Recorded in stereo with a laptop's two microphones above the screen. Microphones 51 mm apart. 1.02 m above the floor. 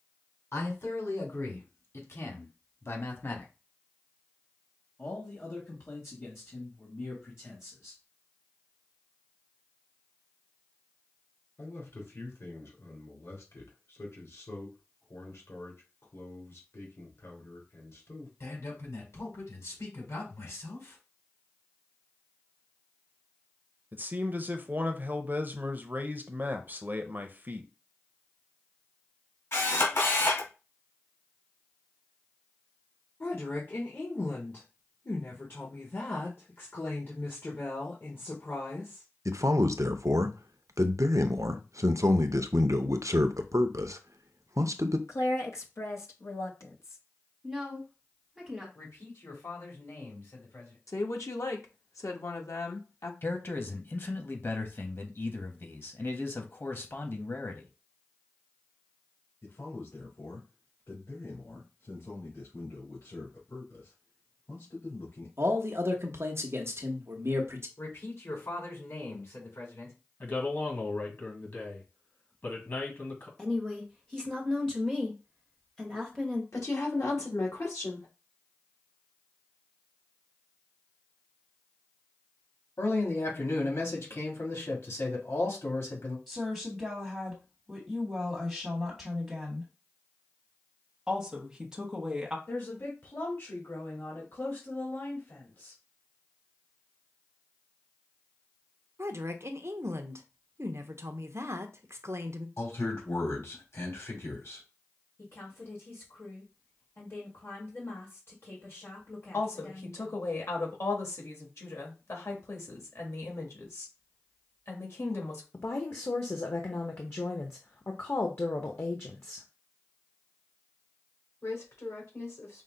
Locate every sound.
0.5 s a man speaking: 65° left (ahead or behind), 3 m; by 3.5 s 50° left (ahead or behind), 1.4 m
5.0 s a man speaking: 60° left (ahead or behind), 1.8 m
11.6 s a man speaking: 60° left (ahead or behind), 3 m
18.4 s a man speaking: 70° left (ahead or behind), 4 m
23.9 s a man speaking: 35° right (ahead or behind), 0.7 m
29.5 s a camera shutter: 60° left (ahead or behind), 2 m
33.2 s a woman speaking: 50° left (ahead or behind), 1.2 m
39.2 s a man speaking: 75° right (ahead or behind), 0.6 m
45.1 s a woman speaking: 60° left (ahead or behind), 0.9 m
47.4 s a woman speaking: 5° right (ahead or behind), 1.0 m
48.8 s a man speaking: 70° left (ahead or behind), 2.5 m
50.9 s a woman speaking: 75° left (ahead or behind), 1.1 m
53.2 s a man speaking: 50° left (ahead or behind), 1.2 m
59.4 s a man speaking: 75° left (ahead or behind), 3 m
65.4 s a man speaking: 55° right (ahead or behind), 0.9 m
67.8 s a man speaking: 65° left (ahead or behind), 4 m
70.2 s a man speaking: 45° left (ahead or behind), 1.7 m
73.4 s a woman speaking: 10° left (ahead or behind), 1.2 m
76.5 s a woman speaking: 70° left (ahead or behind), 2 m
82.8 s a man speaking: 65° left (ahead or behind), 2.5 m
86.3 s a woman speaking: 5° right (ahead or behind), 1.3 m
91.1 s a woman speaking: 10° right (ahead or behind), 0.8 m
92.5 s a woman speaking: 65° left (ahead or behind), 1.9 m
99.0 s a woman speaking: 55° right (ahead or behind), 0.6 m
102.6 s a man speaking: 70° left (ahead or behind), 3 m
105.2 s a woman speaking: 55° left (ahead or behind), 1.4 m
109.3 s a woman speaking: 65° left (ahead or behind), 1.9 m
115.5 s a woman speaking: 50° left (ahead or behind), 0.8 m
121.4 s a woman speaking: 75° left (ahead or behind), 3 m